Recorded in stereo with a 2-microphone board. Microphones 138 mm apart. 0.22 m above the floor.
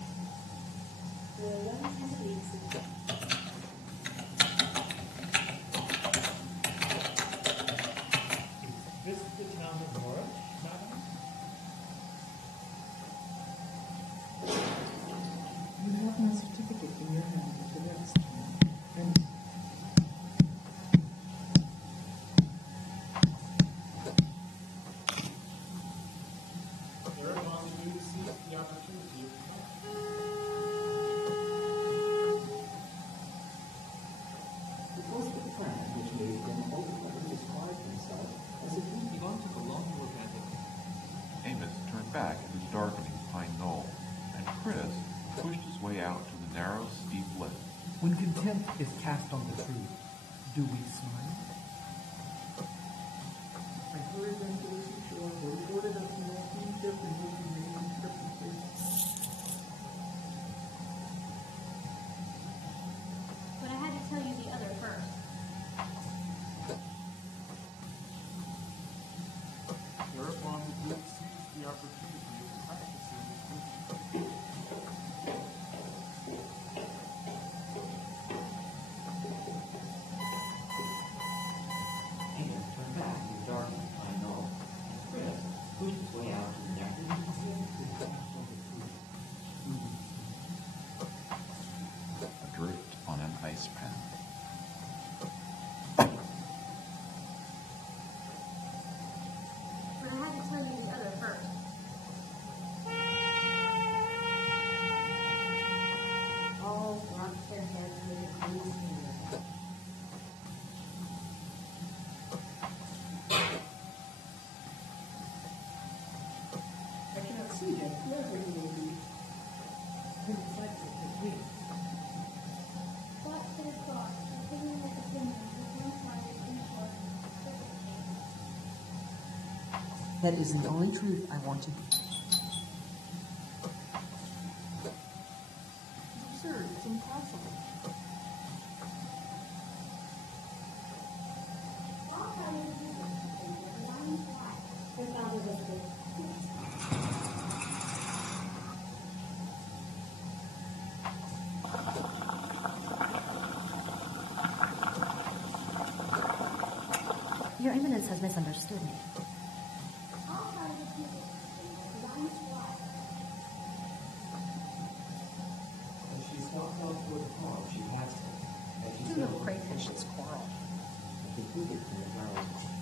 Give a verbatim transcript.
Back in the darkening pine knoll, and Chris pushed his way out to the narrow, steep lip. When contempt is cast on the tree, do we smile? I hurried them to the seashore, where we boarded up the walking ship and moved the main circumstances. But I had to tell you the other first. Whereupon the group seized the opportunity of practicing this. Amos turned back in the darkness I know, and Chris pushed his way out to the neck and he concealed the flash of the food. Adrift on an ice pan. See them, whoever it may be, couldn't fight with his wings. Thought to the thought, opinion with opinion, with one-sided and short, that is the only truth I want to be. It's absurd, it's impossible. I'll tell you the difference between everyone and why. Her father was good. Your Eminence has misunderstood me. As she stalked off toward the car, she passed him. Two little crayfishes quarrel.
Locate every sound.
1.4 s a woman speaking: 65° right (ahead or behind), 6 m; by 2.6 s 70° right (ahead or behind), 5 m
2.7 s typing on a keyboard: 10° right (ahead or behind), 2.5 m
8.6 s a man speaking: 60° left (ahead or behind), 4 m
14.4 s a gunshot: 55° right (ahead or behind), 5 m
15.8 s a woman speaking: 65° left (ahead or behind), 3 m
18.1 s tapping: 15° right (ahead or behind), 0.5 m
25.1 s chewing: 55° right (ahead or behind), 0.7 m
27.2 s a man speaking: 55° right (ahead or behind), 2.5 m
29.8 s a violin: 35° left (ahead or behind), 3.5 m
35.0 s a man speaking: 45° right (ahead or behind), 8.5 m
39.1 s a man speaking: 55° left (ahead or behind), 1.6 m
41.4 s a man speaking: 10° left (ahead or behind), 1.5 m
48.0 s a man speaking: 15° left (ahead or behind), 1.2 m
53.9 s a man speaking: 20° right (ahead or behind), 3 m
58.8 s a dropped coin: 50° right (ahead or behind), 0.8 m
63.6 s a woman speaking: 40° left (ahead or behind), 1.9 m
70.1 s a man speaking: 15° left (ahead or behind), 2.0 m
74.1 s footsteps: 90° left, 9 m; by 80.9 s 75° left (ahead or behind), 5.5 m
80.2 s an alarm clock: 10° left (ahead or behind), 5 m
82.3 s a man speaking: 65° left (ahead or behind), 7.5 m
87.0 s a man speaking: 75° left (ahead or behind), 7.5 m
92.4 s a man speaking: 10° left (ahead or behind), 1.0 m
96.0 s a door slam: 15° left (ahead or behind), 0.7 m
100.0 s a woman speaking: 25° right (ahead or behind), 3 m
102.8 s a trumpet: 75° right (ahead or behind), 1.7 m
106.6 s a woman speaking: 25° left (ahead or behind), 2.0 m
113.3 s a clap: 75° left (ahead or behind), 7.5 m
117.1 s a man speaking: 75° left (ahead or behind), 4.5 m
120.2 s a man speaking: 60° left (ahead or behind), 2 m
123.2 s a woman speaking: 80° left, 7 m
130.2 s a woman speaking: 30° right (ahead or behind), 1.0 m
131.9 s a doorbell: 40° left (ahead or behind), 2 m
136.2 s a woman speaking: 30° right (ahead or behind), 1.3 m
142.1 s a woman speaking: 70° left (ahead or behind), 8.5 m
145.0 s a woman speaking: 70° right (ahead or behind), 4.5 m
146.6 s keys jangling: centre (ahead or behind), 1.2 m
151.6 s boiling: 45° left (ahead or behind), 1.2 m
157.6 s a woman speaking: 10° left (ahead or behind), 1.1 m
160.3 s a woman speaking: 40° right (ahead or behind), 8.5 m
166.1 s a man speaking: 70° left (ahead or behind), 10 m
169.1 s a woman speaking: 5° left (ahead or behind), 1.4 m
171.2 s a man speaking: 20° left (ahead or behind), 3.5 m